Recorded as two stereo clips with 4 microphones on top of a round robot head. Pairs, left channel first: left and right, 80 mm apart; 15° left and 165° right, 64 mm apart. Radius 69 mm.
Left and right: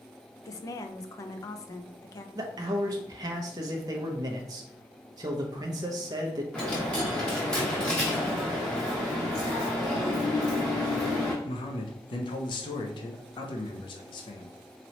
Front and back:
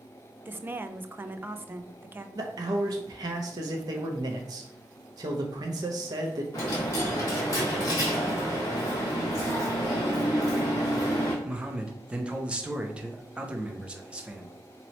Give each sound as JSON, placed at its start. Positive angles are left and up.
{"t": 0.5, "sound": "a woman speaking", "azimuth_deg": 135, "distance_m": 0.5}
{"t": 2.4, "sound": "a man speaking", "azimuth_deg": -135, "distance_m": 0.8}
{"t": 6.5, "sound": "a dropped coin", "azimuth_deg": 15, "distance_m": 0.7}
{"t": 11.4, "sound": "a man speaking", "azimuth_deg": 120, "distance_m": 0.5}